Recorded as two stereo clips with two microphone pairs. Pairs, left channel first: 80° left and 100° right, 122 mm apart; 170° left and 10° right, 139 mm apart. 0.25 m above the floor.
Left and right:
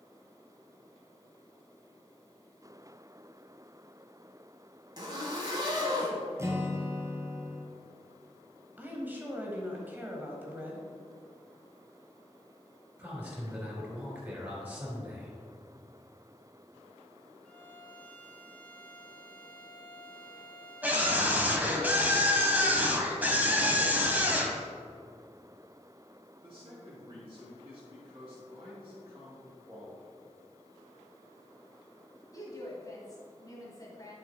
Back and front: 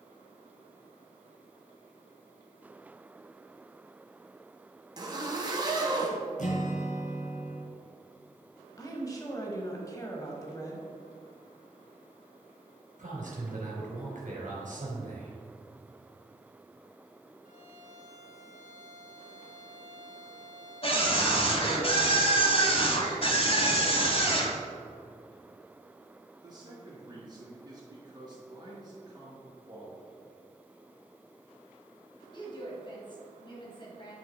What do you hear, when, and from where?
5.0 s a zipper: 60° right, 1.5 m
6.4 s a guitar: 170° right, 1.2 m
8.8 s a woman speaking: 160° right, 1.1 m
13.0 s a man speaking: 30° right, 3 m
17.4 s a violin: 155° left, 1.0 m
20.8 s a scream: 175° right, 1.3 m
26.4 s a man speaking: 55° right, 2 m
32.3 s a woman speaking: 125° left, 1.9 m